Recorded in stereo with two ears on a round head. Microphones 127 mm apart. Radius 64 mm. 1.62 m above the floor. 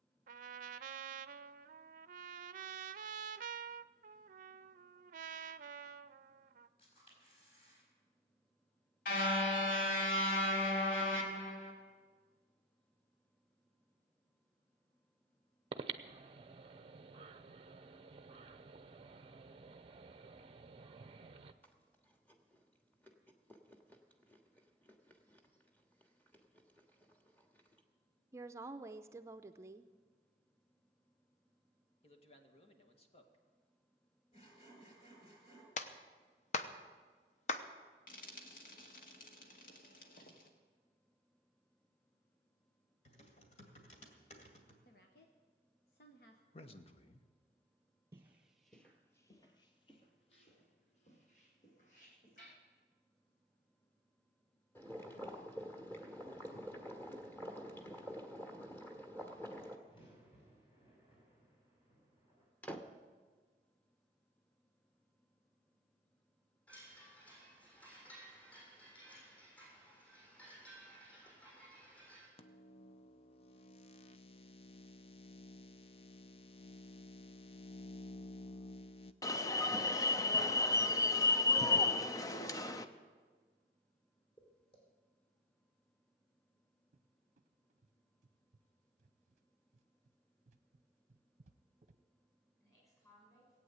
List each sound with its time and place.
0.3 s a trumpet: 60° right (ahead or behind), 0.5 m
6.8 s a camera shutter: 40° left (ahead or behind), 5 m
9.1 s a car horn: 60° left (ahead or behind), 2.5 m
15.7 s breathing: 40° right (ahead or behind), 0.7 m
21.6 s chewing: 10° left (ahead or behind), 1.3 m
28.3 s a woman speaking: 20° right (ahead or behind), 0.6 m
32.0 s a man speaking: 45° left (ahead or behind), 1.8 m
34.3 s sawing: 50° left (ahead or behind), 7.5 m
35.8 s a clap: 50° left (ahead or behind), 0.9 m
38.1 s frying: 65° left (ahead or behind), 1.9 m
43.0 s typing on a keyboard: 50° left (ahead or behind), 2.5 m
44.9 s a woman speaking: 75° left (ahead or behind), 1.2 m
46.5 s a man speaking: 40° left (ahead or behind), 1.1 m
48.1 s footsteps: 15° right (ahead or behind), 1.7 m; by 52.5 s 55° left (ahead or behind), 4.5 m
54.8 s boiling: 15° left (ahead or behind), 1.5 m
59.9 s a crack: 40° left (ahead or behind), 5 m
62.6 s a door slam: 10° left (ahead or behind), 0.9 m
66.7 s a chime: 15° left (ahead or behind), 6.5 m
72.4 s a microwave: 40° left (ahead or behind), 0.6 m
79.2 s an alarm: 25° left (ahead or behind), 0.7 m
84.4 s footsteps: 40° left (ahead or behind), 4.5 m
86.9 s a cupboard door: 50° right (ahead or behind), 0.9 m
92.6 s a woman speaking: 25° left (ahead or behind), 6.5 m